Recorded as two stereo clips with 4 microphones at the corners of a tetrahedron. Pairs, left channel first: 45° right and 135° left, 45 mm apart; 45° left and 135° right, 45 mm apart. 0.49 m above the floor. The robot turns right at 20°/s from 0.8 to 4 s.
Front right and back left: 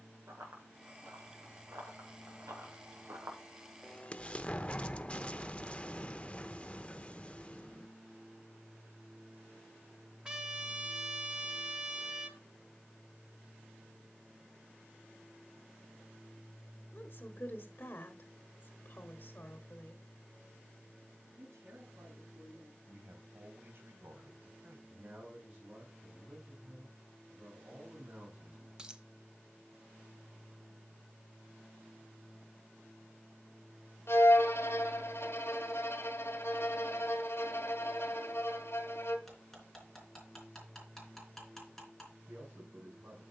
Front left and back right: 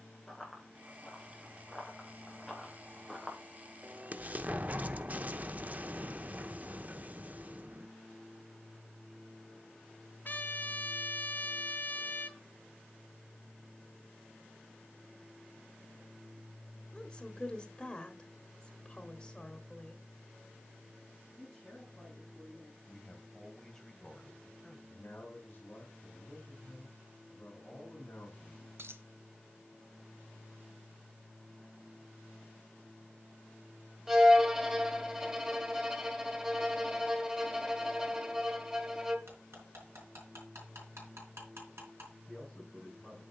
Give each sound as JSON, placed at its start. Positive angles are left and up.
{"t": 0.3, "sound": "running footsteps", "azimuth_deg": 120, "distance_m": 4.5}
{"t": 3.8, "sound": "an explosion", "azimuth_deg": -100, "distance_m": 0.7}
{"t": 10.2, "sound": "a trumpet", "azimuth_deg": 70, "distance_m": 1.3}
{"t": 16.9, "sound": "a woman speaking", "azimuth_deg": -25, "distance_m": 1.2}
{"t": 21.4, "sound": "a woman speaking", "azimuth_deg": 120, "distance_m": 5.5}
{"t": 22.9, "sound": "a man speaking", "azimuth_deg": 125, "distance_m": 2.5}
{"t": 24.9, "sound": "a man speaking", "azimuth_deg": 100, "distance_m": 4.0}
{"t": 28.8, "sound": "a dropped coin", "azimuth_deg": -150, "distance_m": 0.9}
{"t": 34.1, "sound": "a violin", "azimuth_deg": -60, "distance_m": 1.5}
{"t": 39.3, "sound": "cutlery clinking", "azimuth_deg": -125, "distance_m": 4.0}
{"t": 42.3, "sound": "a man speaking", "azimuth_deg": 140, "distance_m": 4.0}